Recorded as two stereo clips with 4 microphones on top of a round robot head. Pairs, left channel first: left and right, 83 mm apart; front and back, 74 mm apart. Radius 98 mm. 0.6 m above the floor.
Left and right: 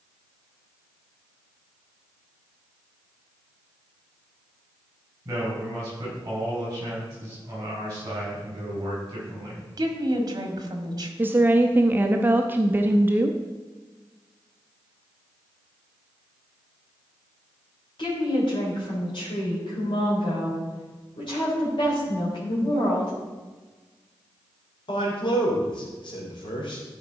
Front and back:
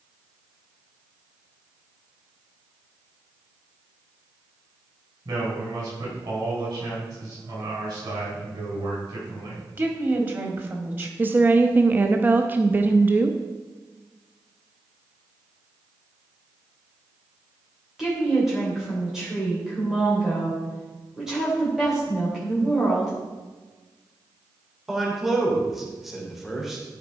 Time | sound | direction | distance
5.2 | a man speaking | 150° right | 5 m
9.8 | a woman speaking | 120° right | 1.8 m
11.2 | a woman speaking | 135° right | 0.7 m
18.0 | a woman speaking | 95° left | 3 m
24.9 | a man speaking | 95° left | 3 m